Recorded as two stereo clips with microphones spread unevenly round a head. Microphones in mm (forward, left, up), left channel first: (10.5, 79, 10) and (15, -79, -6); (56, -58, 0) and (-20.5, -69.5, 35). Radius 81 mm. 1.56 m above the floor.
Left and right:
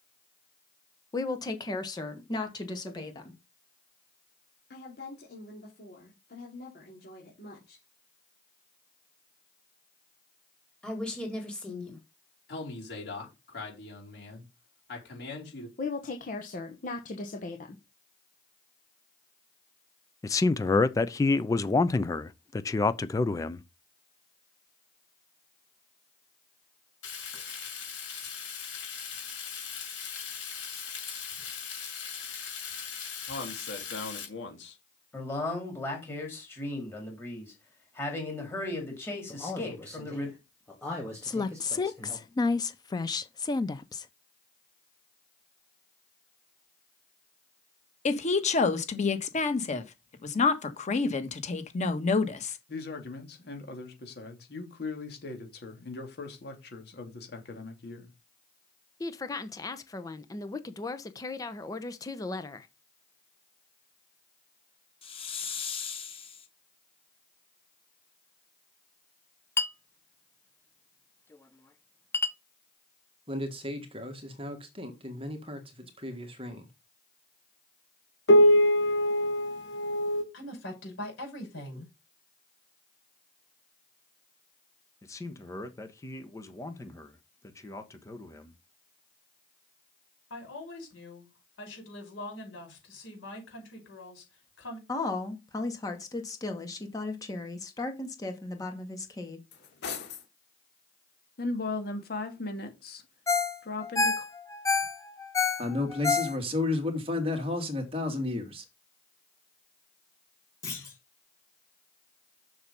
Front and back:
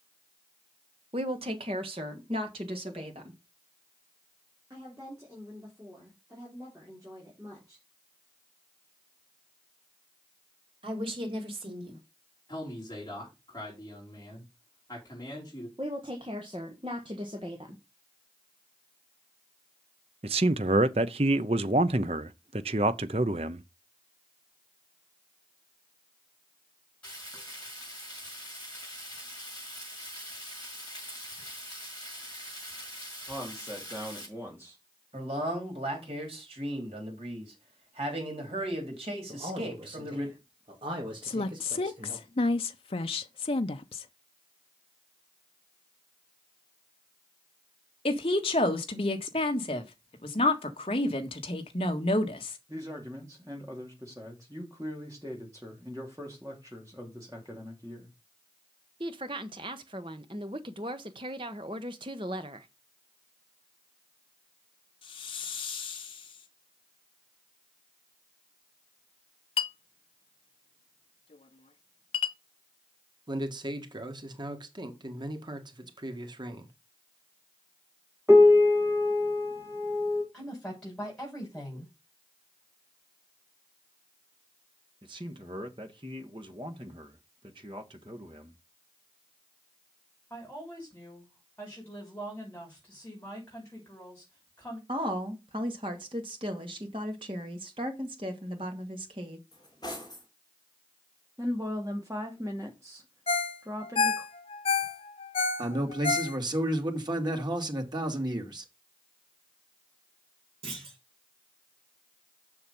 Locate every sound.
1.1 s a woman speaking: 160° left, 1.2 m
4.7 s a woman speaking: 125° left, 3 m
10.8 s a woman speaking: 175° left, 3.5 m
12.5 s a man speaking: 75° left, 4.5 m
15.8 s a woman speaking: 135° left, 1.3 m
20.2 s a man speaking: 165° left, 0.7 m
27.0 s frying: 95° left, 6.5 m
33.3 s a man speaking: 115° left, 3.5 m
35.1 s a man speaking: 165° left, 4 m
39.3 s a man speaking: 170° left, 2 m
41.2 s a woman speaking: 25° left, 0.6 m
48.0 s a woman speaking: 45° left, 1.5 m
52.7 s a man speaking: 120° left, 3 m
59.0 s a woman speaking: 160° left, 1.0 m
65.0 s a hiss: 35° left, 1.4 m
69.6 s a clink: 30° left, 0.5 m
73.3 s a man speaking: 150° right, 1.7 m
78.3 s a piano: 115° left, 1.9 m
80.3 s a woman speaking: 100° left, 6 m
85.0 s a man speaking: 160° left, 1.4 m
90.3 s a woman speaking: 90° left, 6 m
94.9 s a woman speaking: 160° left, 2 m
99.5 s cutlery clinking: 80° left, 2.5 m
101.4 s a woman speaking: 125° left, 2.5 m
103.3 s a ringtone: 30° left, 1.5 m
105.6 s a man speaking: 150° right, 2.5 m
110.6 s a clunk: 160° left, 5 m